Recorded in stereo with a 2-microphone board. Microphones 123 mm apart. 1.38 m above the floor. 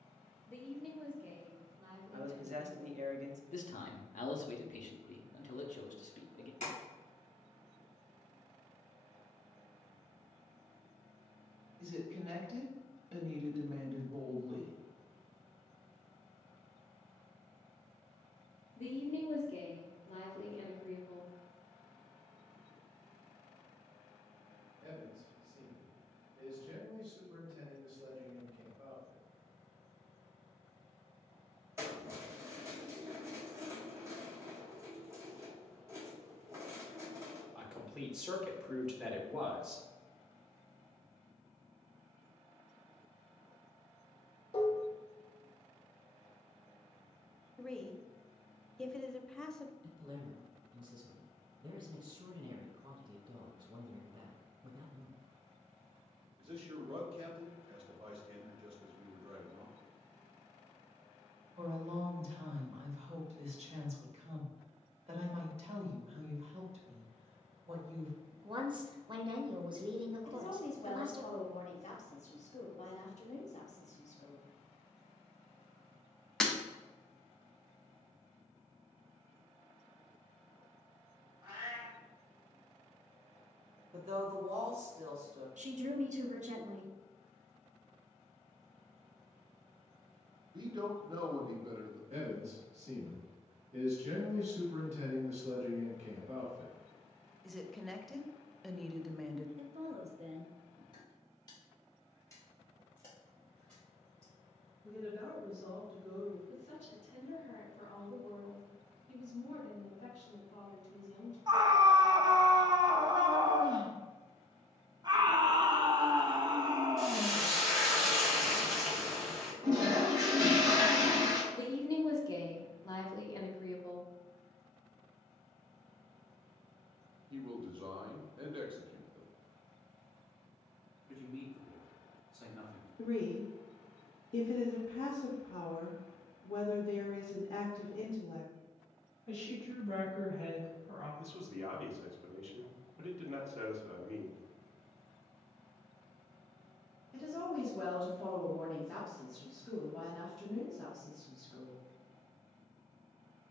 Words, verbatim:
I was possessed of the arrogance. This time, Alice waited patiently until it chose to speak again. Is it connected? Anita demanded boldly. The evening was gay, lively, and agreeable. Evans, scene. Is generally superintending the Sledgingham camp outfit. A complete circuit proved that it was. Three. If it is a passive... At Palermo, in Sicily, there is an extraordinary quantity of dogs wandering about, without number. Is this your rug, Captain? Asked a bystander just as we were driving off. For a long time, I've hoped this chance would come, that I might tell you how you've helped me, what you've... Once, when Daniel was leaving the course, it is always well to follow a morning's absence from school by an afternoon's absence from school. But though the wall still stood... She drew me to her gently. We don't know any better than... Evans, seaman, is generally superintending the Sledgingham camp outfit. Is it connected? Anita demanded. It follows, then. We had a dark resolve to go. With such a tender heart for all the world, he was more than an affectionate father to his young children. Ah! Ah! The evening was gay, lively, and agreeable. He will design and execute them. Did you meet the boy? Say nothing. Three. If it is a passive power, whether there is an active intellect. As she drew back her head, her eyes... This was the obvious explanation, but it did not satisfy me. It is always well to follow a morning's absence from school by an afternoon's absence from school.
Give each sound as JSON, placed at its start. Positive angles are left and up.
{"t": 0.5, "sound": "a woman speaking", "side_deg": 20, "distance_m": 0.7}
{"t": 2.1, "sound": "a man speaking", "side_deg": -70, "distance_m": 0.6}
{"t": 3.5, "sound": "a man speaking", "side_deg": 85, "distance_m": 0.7}
{"t": 6.6, "sound": "tapping", "side_deg": 75, "distance_m": 1.9}
{"t": 11.8, "sound": "a woman speaking", "side_deg": -50, "distance_m": 1.7}
{"t": 18.8, "sound": "a woman speaking", "side_deg": 65, "distance_m": 0.7}
{"t": 24.8, "sound": "a man speaking", "side_deg": -45, "distance_m": 1.3}
{"t": 31.8, "sound": "keys jangling", "side_deg": -25, "distance_m": 1.1}
{"t": 37.5, "sound": "a man speaking", "side_deg": -5, "distance_m": 1.1}
{"t": 44.5, "sound": "dishes clattering", "side_deg": 50, "distance_m": 0.7}
{"t": 47.6, "sound": "a woman speaking", "side_deg": 5, "distance_m": 0.5}
{"t": 49.8, "sound": "a man speaking", "side_deg": -40, "distance_m": 1.1}
{"t": 56.4, "sound": "a man speaking", "side_deg": -45, "distance_m": 1.2}
{"t": 61.6, "sound": "a woman speaking", "side_deg": -60, "distance_m": 1.2}
{"t": 68.4, "sound": "a woman speaking", "side_deg": -40, "distance_m": 0.7}
{"t": 70.2, "sound": "a woman speaking", "side_deg": 70, "distance_m": 0.9}
{"t": 76.4, "sound": "breaking glass", "side_deg": 5, "distance_m": 0.6}
{"t": 81.4, "sound": "a cat meowing", "side_deg": -40, "distance_m": 1.5}
{"t": 83.9, "sound": "a woman speaking", "side_deg": -55, "distance_m": 0.9}
{"t": 85.6, "sound": "a woman speaking", "side_deg": -75, "distance_m": 0.7}
{"t": 90.5, "sound": "a man speaking", "side_deg": -35, "distance_m": 0.7}
{"t": 92.1, "sound": "a man speaking", "side_deg": -65, "distance_m": 1.3}
{"t": 97.4, "sound": "a woman speaking", "side_deg": 0, "distance_m": 0.5}
{"t": 99.6, "sound": "a woman speaking", "side_deg": -60, "distance_m": 0.8}
{"t": 100.9, "sound": "footsteps", "side_deg": 35, "distance_m": 1.6}
{"t": 104.8, "sound": "a woman speaking", "side_deg": -5, "distance_m": 1.9}
{"t": 106.5, "sound": "a woman speaking", "side_deg": 85, "distance_m": 1.9}
{"t": 111.5, "sound": "a scream", "side_deg": -35, "distance_m": 0.5}
{"t": 117.0, "sound": "frying", "side_deg": 0, "distance_m": 1.4}
{"t": 119.6, "sound": "a toilet flushing", "side_deg": -30, "distance_m": 1.0}
{"t": 121.5, "sound": "a woman speaking", "side_deg": 30, "distance_m": 0.8}
{"t": 127.3, "sound": "a man speaking", "side_deg": -45, "distance_m": 0.7}
{"t": 131.1, "sound": "a man speaking", "side_deg": 5, "distance_m": 1.7}
{"t": 133.0, "sound": "a woman speaking", "side_deg": 75, "distance_m": 0.6}
{"t": 139.3, "sound": "a woman speaking", "side_deg": 65, "distance_m": 1.6}
{"t": 141.2, "sound": "a man speaking", "side_deg": -60, "distance_m": 0.9}
{"t": 147.1, "sound": "a woman speaking", "side_deg": 0, "distance_m": 1.1}